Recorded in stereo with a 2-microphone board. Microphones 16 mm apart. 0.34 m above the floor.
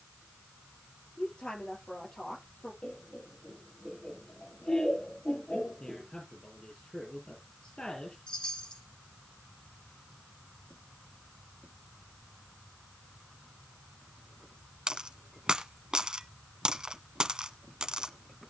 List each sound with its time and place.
1.2 s a woman speaking: 60° left (ahead or behind), 8.5 m
2.8 s laughter: 75° left (ahead or behind), 7 m
5.8 s a man speaking: 70° left (ahead or behind), 6 m
8.3 s a chime: 60° left (ahead or behind), 8 m
14.9 s a dropped coin: 55° right (ahead or behind), 1.4 m